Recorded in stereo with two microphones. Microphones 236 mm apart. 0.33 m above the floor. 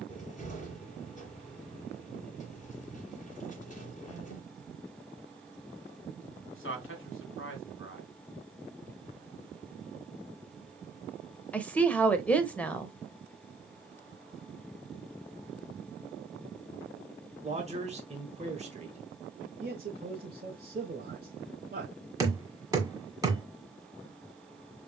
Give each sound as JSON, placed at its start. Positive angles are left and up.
{"t": 0.1, "sound": "a cupboard door", "side_deg": 30, "distance_m": 3.0}
{"t": 6.5, "sound": "a man speaking", "side_deg": 60, "distance_m": 2.5}
{"t": 11.5, "sound": "a woman speaking", "side_deg": 5, "distance_m": 1.0}
{"t": 17.4, "sound": "a man speaking", "side_deg": -30, "distance_m": 1.6}
{"t": 19.6, "sound": "a man speaking", "side_deg": -40, "distance_m": 1.2}
{"t": 22.2, "sound": "knocking", "side_deg": -15, "distance_m": 1.5}